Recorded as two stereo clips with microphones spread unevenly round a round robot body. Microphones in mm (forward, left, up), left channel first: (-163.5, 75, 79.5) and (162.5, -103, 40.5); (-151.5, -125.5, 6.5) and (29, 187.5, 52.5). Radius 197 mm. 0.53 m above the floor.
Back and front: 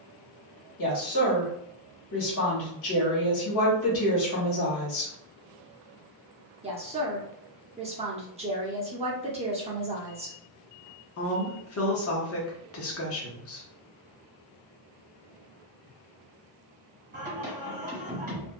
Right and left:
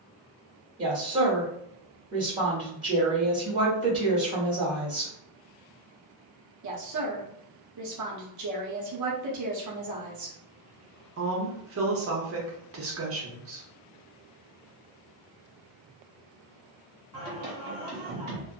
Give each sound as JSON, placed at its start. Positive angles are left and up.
{"t": 0.8, "sound": "a woman speaking", "azimuth_deg": 130, "distance_m": 1.7}
{"t": 6.6, "sound": "a woman speaking", "azimuth_deg": 30, "distance_m": 1.0}
{"t": 11.2, "sound": "a woman speaking", "azimuth_deg": 105, "distance_m": 1.0}
{"t": 17.1, "sound": "singing", "azimuth_deg": 25, "distance_m": 1.7}